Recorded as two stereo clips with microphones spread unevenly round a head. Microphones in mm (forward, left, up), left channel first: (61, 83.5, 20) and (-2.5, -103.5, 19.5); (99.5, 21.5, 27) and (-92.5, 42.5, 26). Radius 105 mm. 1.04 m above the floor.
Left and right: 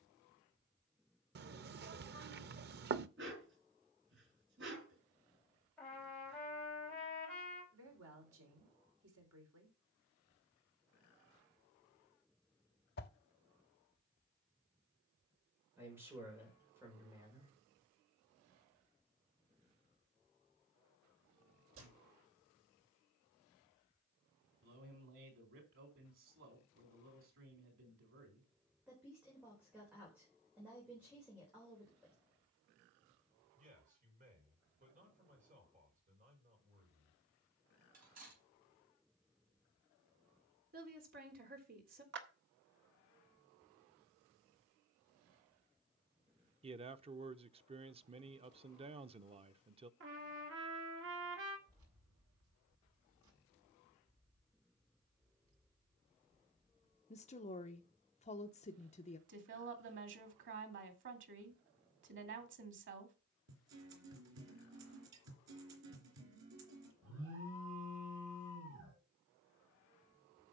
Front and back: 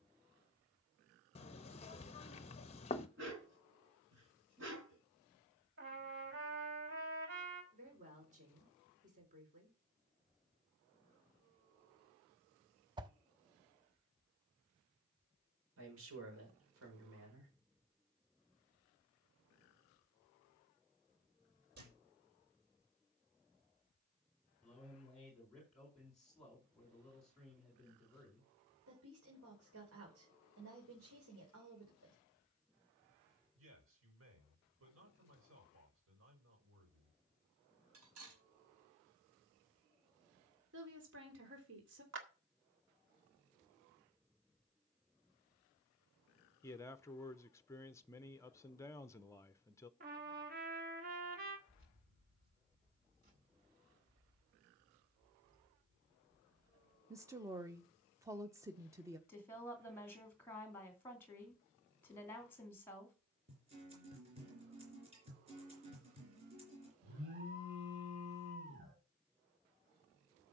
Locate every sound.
1.4 s knocking: 70° right, 0.7 m
3.2 s a dog barking: 150° right, 4.5 m
5.8 s a trumpet: 155° left, 6.5 m
7.7 s a woman speaking: 130° right, 4 m
13.0 s a whoosh: 110° left, 0.7 m
15.8 s a man speaking: 170° left, 5.5 m
21.8 s a thud: 140° right, 7.5 m
24.6 s a man speaking: 95° right, 4.5 m
28.9 s a woman speaking: 165° left, 4 m
33.5 s a man speaking: 165° right, 6 m
37.9 s cutlery clinking: 160° right, 5 m
40.7 s a woman speaking: 155° right, 3.5 m
42.1 s a clap: 150° right, 1.6 m
46.6 s a man speaking: 75° right, 0.6 m
50.0 s a trumpet: 140° right, 2 m
51.7 s keys jangling: 135° right, 7 m
57.1 s a woman speaking: 110° left, 0.8 m
59.3 s a woman speaking: 85° right, 2.5 m
63.5 s a guitar: 125° right, 3.5 m
67.0 s an alarm: 145° right, 7 m